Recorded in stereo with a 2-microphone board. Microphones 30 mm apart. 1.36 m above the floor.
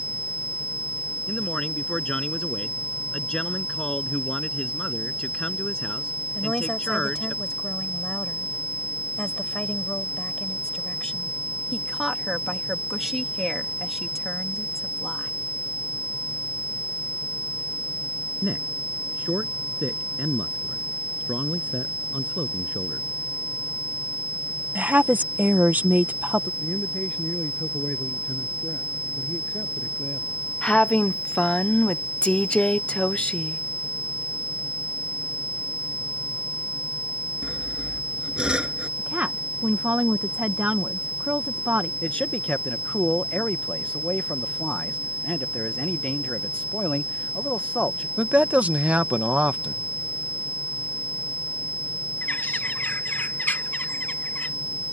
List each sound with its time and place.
1.3 s a man speaking: 30° left (ahead or behind)
6.3 s a woman speaking: 25° left (ahead or behind)
11.7 s a woman speaking: centre (ahead or behind)
18.4 s a man speaking: 55° right (ahead or behind)
24.8 s a woman speaking: 75° right (ahead or behind)
26.6 s a man speaking: 45° left (ahead or behind)
30.6 s a woman speaking: 40° left (ahead or behind)
37.4 s sawing: 30° right (ahead or behind)
39.0 s a woman speaking: 80° right
42.0 s a man speaking: 40° left (ahead or behind)
48.2 s a man speaking: 50° right (ahead or behind)
52.2 s a bird: 80° left